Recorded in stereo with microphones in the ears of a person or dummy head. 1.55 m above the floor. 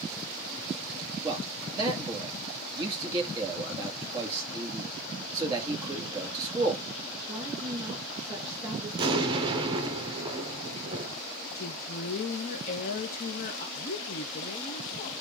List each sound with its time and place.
1.2 s a man speaking: 20° right (ahead or behind), 2 m
7.3 s a woman speaking: 15° right (ahead or behind), 1.8 m
9.0 s an explosion: 25° right (ahead or behind), 0.6 m
11.6 s a woman speaking: 45° left (ahead or behind), 0.9 m
13.8 s a woman speaking: 40° left (ahead or behind), 0.6 m